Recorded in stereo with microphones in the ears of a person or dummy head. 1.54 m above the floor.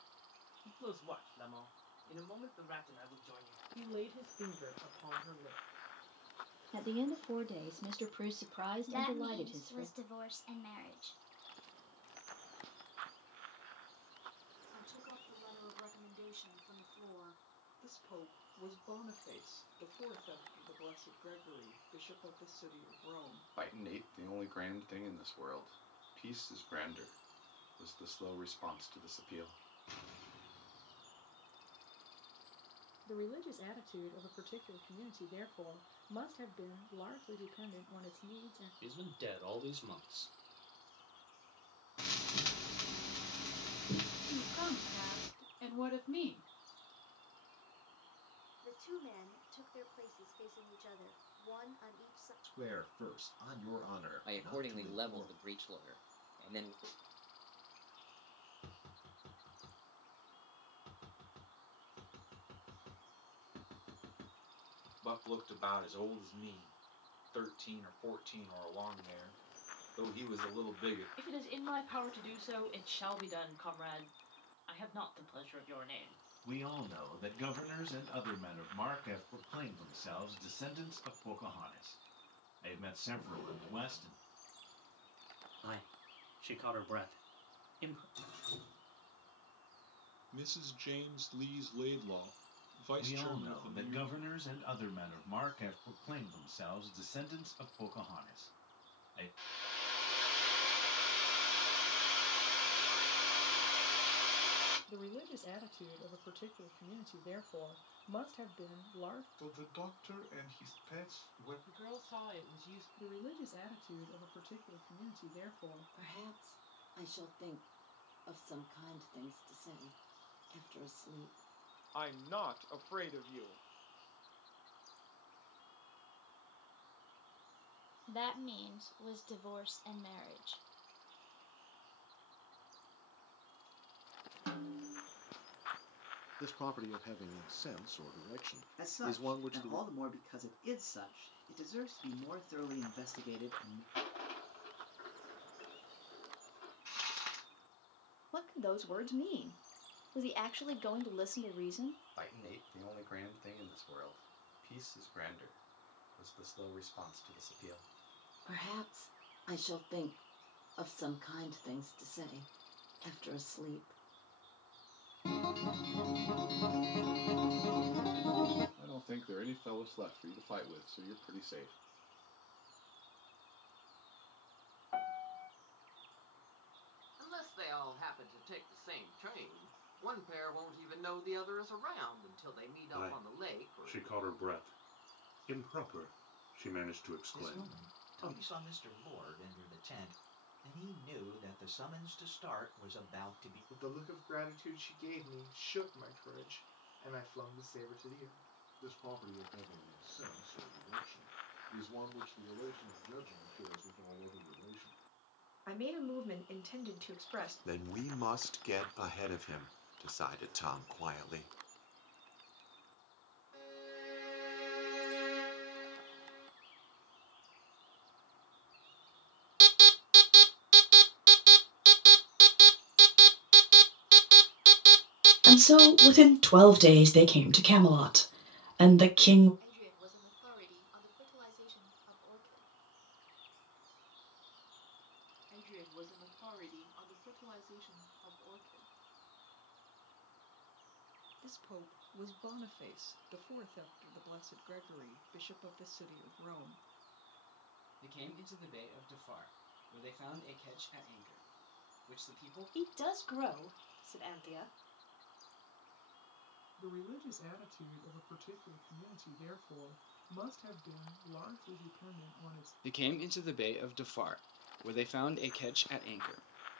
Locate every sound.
0.7 s a man speaking: 10° right (ahead or behind), 0.6 m; by 3.6 s 5° left (ahead or behind), 2.5 m
3.8 s a woman speaking: 30° right (ahead or behind), 0.6 m
6.7 s a woman speaking: 25° right (ahead or behind), 0.8 m
8.9 s a woman speaking: 5° left (ahead or behind), 1.4 m
14.7 s a woman speaking: 60° right (ahead or behind), 1.0 m
17.8 s a woman speaking: 35° left (ahead or behind), 1.9 m
23.6 s a man speaking: 5° left (ahead or behind), 1.7 m
29.9 s an explosion: 45° left (ahead or behind), 0.9 m
33.1 s a woman speaking: 20° left (ahead or behind), 0.7 m
38.8 s a man speaking: 30° right (ahead or behind), 1.1 m
42.0 s a thud: 20° left (ahead or behind), 1.7 m
44.3 s a woman speaking: 75° left (ahead or behind), 0.9 m
48.6 s a woman speaking: 60° left (ahead or behind), 1.0 m
52.4 s a man speaking: 75° right (ahead or behind), 1.6 m
54.2 s a man speaking: 20° right (ahead or behind), 0.6 m
56.8 s a snare drum: 15° right (ahead or behind), 1.5 m
58.6 s tapping: 35° right (ahead or behind), 1.2 m
65.0 s a man speaking: 25° left (ahead or behind), 1.8 m
71.2 s a woman speaking: 5° left (ahead or behind), 1.6 m
76.4 s a man speaking: 10° right (ahead or behind), 2.0 m
83.2 s a drawer: 45° left (ahead or behind), 0.9 m
85.6 s a man speaking: 75° right (ahead or behind), 1.1 m
88.2 s dripping: 75° left (ahead or behind), 0.7 m
90.3 s a man speaking: 90° right, 0.8 m
93.0 s a man speaking: 35° left (ahead or behind), 2.5 m
99.4 s a hair dryer: 5° left (ahead or behind), 2.5 m
104.9 s a woman speaking: 20° left (ahead or behind), 0.9 m
109.4 s a man speaking: 25° left (ahead or behind), 2.0 m
111.7 s a woman speaking: 50° left (ahead or behind), 1.7 m
113.0 s a woman speaking: 25° left (ahead or behind), 0.8 m
115.9 s a woman speaking: 15° right (ahead or behind), 1.0 m
121.9 s a woman speaking: 15° left (ahead or behind), 0.7 m
128.1 s a woman speaking: 25° left (ahead or behind), 0.8 m
134.5 s a snare drum: 75° right (ahead or behind), 1.4 m
136.4 s a man speaking: 15° left (ahead or behind), 0.5 m
138.8 s a man speaking: 50° left (ahead or behind), 2 m
143.9 s a dropped coin: 35° left (ahead or behind), 2.5 m
146.8 s crumpling: 10° right (ahead or behind), 2 m
148.3 s a woman speaking: 45° left (ahead or behind), 0.8 m
152.2 s a man speaking: 50° left (ahead or behind), 1.4 m
158.4 s a woman speaking: 15° left (ahead or behind), 2.0 m
165.2 s a guitar: 20° left (ahead or behind), 0.6 m
168.8 s a man speaking: 25° right (ahead or behind), 0.7 m
174.9 s a piano: 15° left (ahead or behind), 1.1 m
177.2 s a woman speaking: 70° right (ahead or behind), 1.2 m
182.9 s a man speaking: 45° left (ahead or behind), 2 m
187.3 s a man speaking: 15° right (ahead or behind), 1.6 m
193.7 s a man speaking: 45° left (ahead or behind), 2 m
198.8 s a man speaking: 20° left (ahead or behind), 1.7 m
205.7 s a woman speaking: 5° right (ahead or behind), 1.3 m
207.7 s a man speaking: 80° left, 0.7 m
213.5 s a violin: 60° right (ahead or behind), 1.3 m
219.6 s an alarm: 45° right (ahead or behind), 0.6 m
225.5 s a woman speaking: 30° right (ahead or behind), 1.1 m
229.6 s a woman speaking: 90° right, 1.2 m
235.5 s a woman speaking: 5° right (ahead or behind), 2.5 m
241.4 s a woman speaking: 60° right (ahead or behind), 0.7 m
248.0 s a man speaking: 20° right (ahead or behind), 1.6 m
252.8 s a woman speaking: 35° left (ahead or behind), 1.2 m
256.8 s a woman speaking: 60° left (ahead or behind), 1.4 m
262.8 s a man speaking: 55° left (ahead or behind), 0.6 m